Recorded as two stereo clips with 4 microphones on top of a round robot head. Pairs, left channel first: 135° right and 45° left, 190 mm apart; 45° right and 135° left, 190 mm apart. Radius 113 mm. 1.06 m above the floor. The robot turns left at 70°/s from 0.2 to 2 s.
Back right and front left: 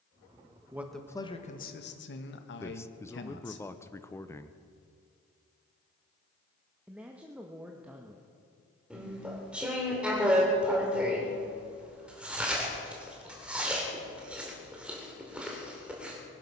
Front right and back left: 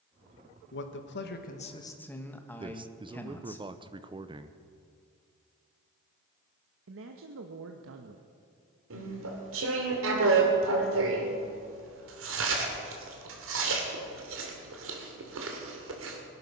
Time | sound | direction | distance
0.7 | a man speaking | 35° right | 1.4 m
2.6 | a man speaking | 160° left | 0.8 m
6.9 | a man speaking | 125° left | 0.9 m
8.9 | chewing | 130° left | 2.5 m